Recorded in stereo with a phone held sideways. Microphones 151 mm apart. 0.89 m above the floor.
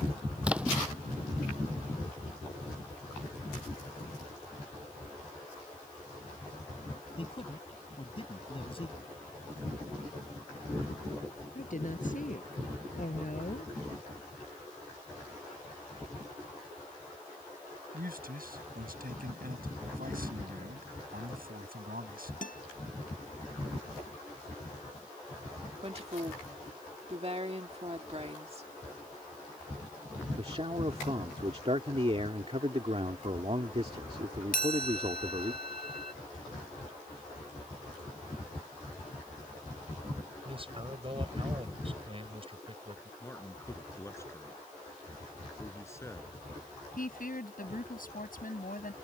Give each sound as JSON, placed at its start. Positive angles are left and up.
{"t": 0.4, "sound": "a splash", "side_deg": -5}
{"t": 7.2, "sound": "a man speaking", "side_deg": 40}
{"t": 11.6, "sound": "a woman speaking", "side_deg": 60}
{"t": 17.9, "sound": "a man speaking", "side_deg": -80}
{"t": 22.4, "sound": "a guitar", "side_deg": 65}
{"t": 25.8, "sound": "a woman speaking", "side_deg": -45}
{"t": 30.4, "sound": "a man speaking", "side_deg": -45}
{"t": 34.5, "sound": "a chime", "side_deg": 70}
{"t": 40.5, "sound": "a man speaking", "side_deg": -40}
{"t": 43.2, "sound": "a man speaking", "side_deg": 20}
{"t": 47.0, "sound": "a woman speaking", "side_deg": 70}